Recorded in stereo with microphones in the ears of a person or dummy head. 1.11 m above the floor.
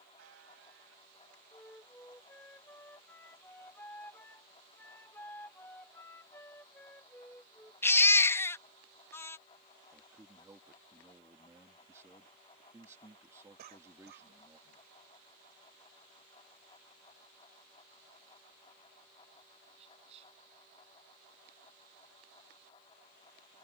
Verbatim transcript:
Couldn't help it, you know, old man, he said. Instinct of self-preservation and whatnot.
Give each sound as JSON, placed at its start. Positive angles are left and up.
{"t": 0.2, "sound": "a buzzer", "side_deg": -90}
{"t": 1.5, "sound": "a flute", "side_deg": 10}
{"t": 7.8, "sound": "a baby crying", "side_deg": 15}
{"t": 9.9, "sound": "a man speaking", "side_deg": -15}
{"t": 13.6, "sound": "a cough", "side_deg": -55}
{"t": 19.8, "sound": "whispering", "side_deg": -35}